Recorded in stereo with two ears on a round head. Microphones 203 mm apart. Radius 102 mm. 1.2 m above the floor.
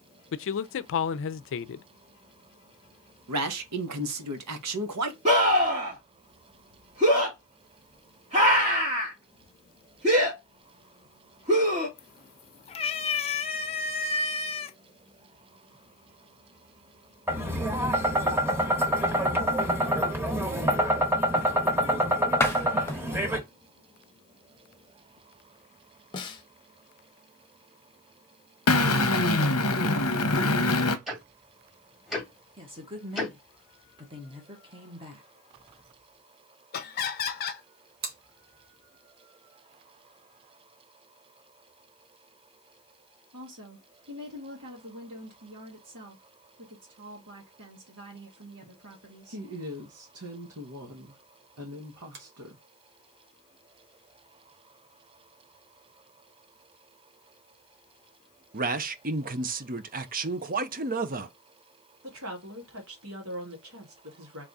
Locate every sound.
0.3 s a man speaking: 60° left (ahead or behind), 0.5 m
3.3 s a man speaking: 85° right, 1.1 m
5.2 s a scream: 30° right (ahead or behind), 1.9 m
12.0 s a cat meowing: 25° left (ahead or behind), 0.5 m
17.3 s tapping: 10° right (ahead or behind), 0.9 m
22.4 s a door slam: 10° left (ahead or behind), 1.3 m
26.1 s a snare drum: 20° left (ahead or behind), 0.9 m
28.7 s a drill: 65° left (ahead or behind), 0.7 m
31.1 s ticking: centre (ahead or behind), 2 m
32.6 s a woman speaking: 25° right (ahead or behind), 1.3 m
36.7 s laughter: 40° left (ahead or behind), 0.7 m
38.0 s chewing: 45° right (ahead or behind), 1.5 m
43.3 s a woman speaking: 70° right (ahead or behind), 1.4 m
49.3 s a woman speaking: 75° right (ahead or behind), 0.9 m
52.1 s a finger snap: 50° right (ahead or behind), 1.5 m
58.5 s a man speaking: 40° right (ahead or behind), 0.6 m
62.0 s a woman speaking: 60° right (ahead or behind), 1.7 m